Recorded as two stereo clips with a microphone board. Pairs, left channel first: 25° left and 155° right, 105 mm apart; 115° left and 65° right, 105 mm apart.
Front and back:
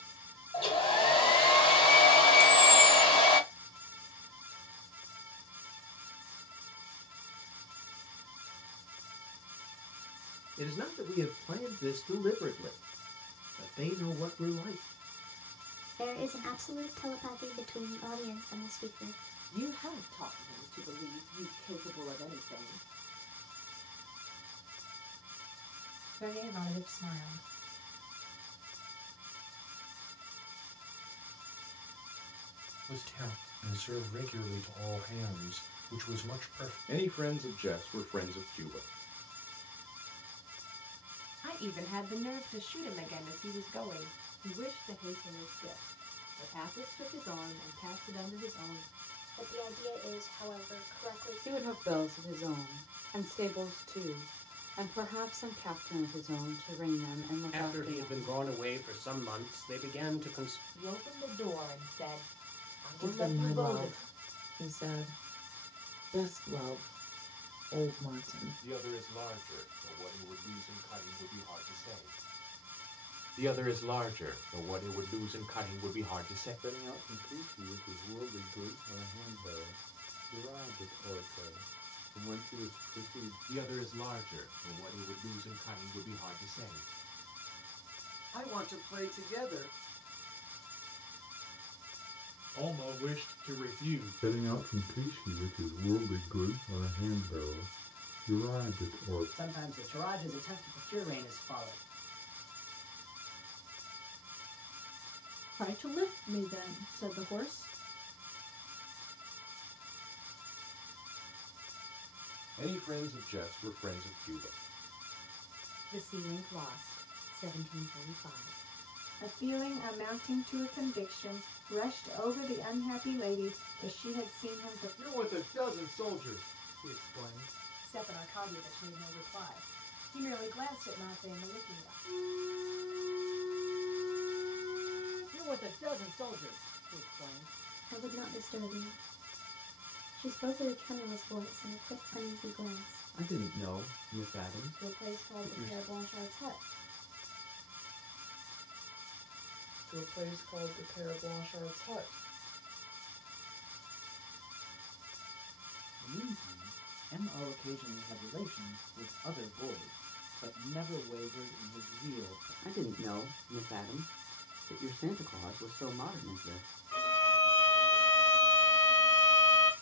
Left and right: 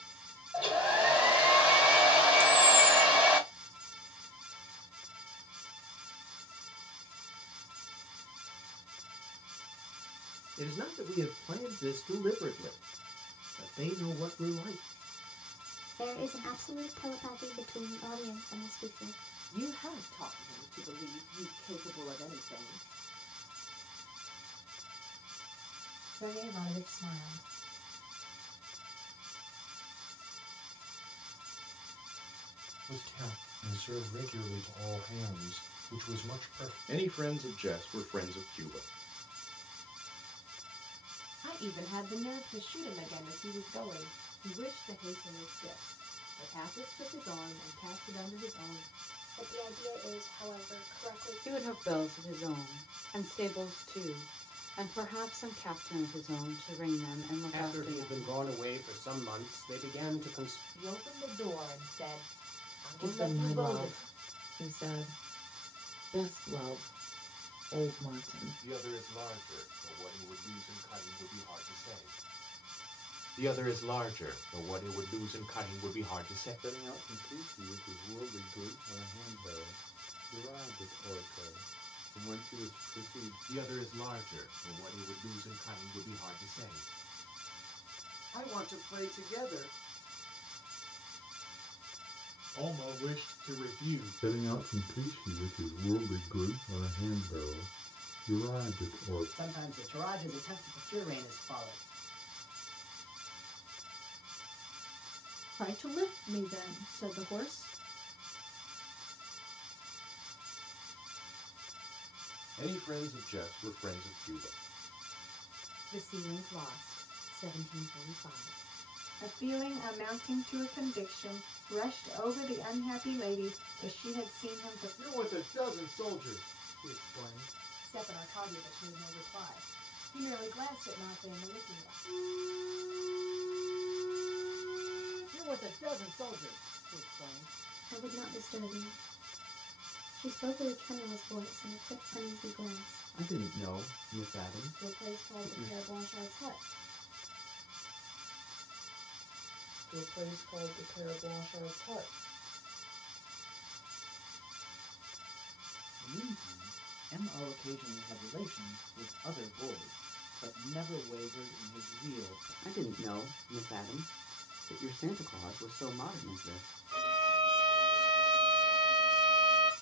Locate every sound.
0.5 s a hair dryer: 5° left, 1.2 m
2.4 s a camera shutter: 115° right, 0.6 m
10.6 s a man speaking: 40° right, 0.8 m
16.0 s a woman speaking: 100° left, 0.8 m
19.5 s a woman speaking: 130° right, 0.8 m
26.2 s a woman speaking: 55° right, 1.9 m
32.9 s a man speaking: 60° right, 1.8 m
36.9 s a man speaking: 20° left, 0.8 m
41.4 s a woman speaking: 70° right, 1.9 m
44.4 s a woman speaking: 85° left, 1.2 m
49.4 s a woman speaking: 25° right, 1.7 m
51.5 s a woman speaking: 165° right, 1.0 m
57.5 s a man speaking: 80° right, 1.0 m
60.8 s a woman speaking: 20° right, 1.5 m
63.0 s a woman speaking: 130° right, 0.9 m
68.6 s a man speaking: 20° right, 1.5 m
73.4 s a man speaking: 160° left, 0.8 m
76.6 s a man speaking: 150° right, 1.1 m
83.5 s a man speaking: 15° right, 2 m
88.3 s a man speaking: 80° left, 1.2 m
92.5 s a man speaking: 85° right, 1.8 m
94.2 s a man speaking: 85° left, 1.2 m
99.3 s a man speaking: 10° right, 2.0 m
105.6 s a woman speaking: 35° left, 0.7 m
112.6 s a man speaking: 165° left, 1.0 m
115.9 s a woman speaking: 85° left, 0.9 m
119.2 s a woman speaking: 35° left, 1.2 m
125.0 s a man speaking: 80° left, 1.2 m
127.9 s a woman speaking: 50° right, 1.7 m
132.1 s a flute: 155° left, 1.0 m
135.3 s a man speaking: 75° right, 0.8 m
137.9 s a woman speaking: 30° right, 1.5 m
143.1 s a man speaking: 95° left, 1.0 m
144.8 s a woman speaking: 25° right, 1.6 m
149.9 s a woman speaking: 65° right, 1.7 m
156.0 s a man speaking: 30° left, 0.8 m
162.6 s a man speaking: 175° left, 0.8 m
166.9 s a violin: 30° right, 0.8 m